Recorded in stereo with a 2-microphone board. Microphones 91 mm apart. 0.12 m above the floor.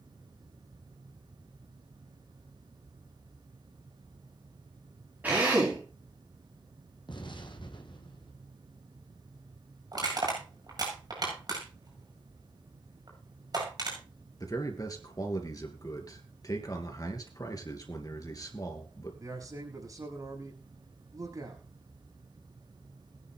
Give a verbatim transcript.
The very best qualities of goods take on the highest prices when there is a small but... They are saying to the Southern Army, look out.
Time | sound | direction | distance
5.2 | a drill | 20° right (ahead or behind) | 9 m
7.1 | an explosion | 65° left (ahead or behind) | 1.6 m
9.9 | crushing | 50° right (ahead or behind) | 8.5 m
14.4 | a man speaking | 45° left (ahead or behind) | 2.5 m
19.2 | a man speaking | 45° right (ahead or behind) | 5.5 m